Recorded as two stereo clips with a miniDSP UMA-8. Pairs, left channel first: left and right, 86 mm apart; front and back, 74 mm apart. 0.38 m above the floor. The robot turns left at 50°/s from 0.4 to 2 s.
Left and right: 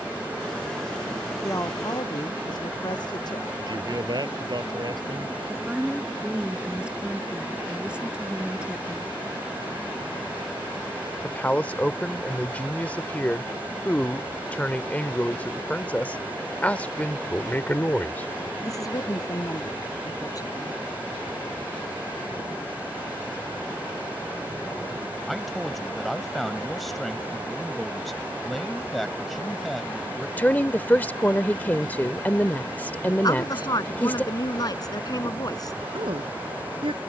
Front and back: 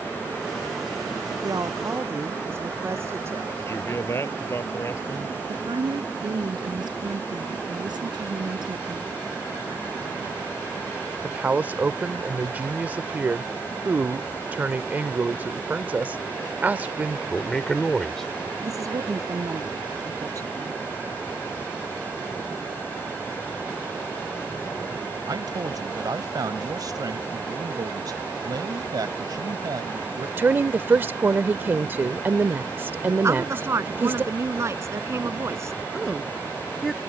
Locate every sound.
1.4 s a woman speaking: 150° left; by 3.5 s 120° left
3.6 s a man speaking: 55° right
5.5 s a woman speaking: 170° right
11.2 s a man speaking: 140° left
17.3 s a man speaking: 75° left
18.6 s a woman speaking: 135° left
25.3 s a man speaking: straight behind
30.4 s a woman speaking: 145° left
33.2 s a woman speaking: 130° left
35.9 s a woman speaking: 95° right